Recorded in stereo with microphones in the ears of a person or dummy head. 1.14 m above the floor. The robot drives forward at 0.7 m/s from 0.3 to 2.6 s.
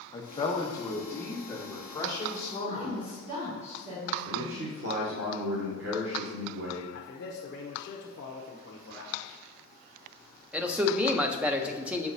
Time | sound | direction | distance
0.1 | a man speaking | 20° left (ahead or behind) | 0.8 m
2.7 | a woman speaking | 55° right (ahead or behind) | 2 m
4.2 | a man speaking | 65° right (ahead or behind) | 1.0 m
6.9 | a man speaking | 55° left (ahead or behind) | 0.7 m
10.5 | a man speaking | 10° right (ahead or behind) | 0.5 m